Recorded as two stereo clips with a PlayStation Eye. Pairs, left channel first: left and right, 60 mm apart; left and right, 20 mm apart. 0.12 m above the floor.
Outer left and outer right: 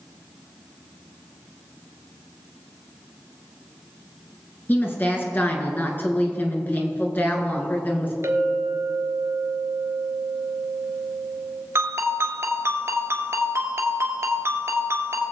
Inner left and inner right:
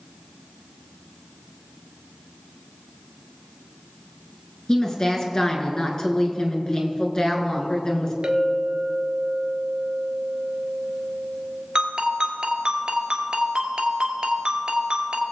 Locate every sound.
4.7 s a woman speaking: 35° left (ahead or behind), 1.6 m
8.2 s a clink: 45° right (ahead or behind), 0.9 m
11.8 s a ringtone: 50° right (ahead or behind), 1.4 m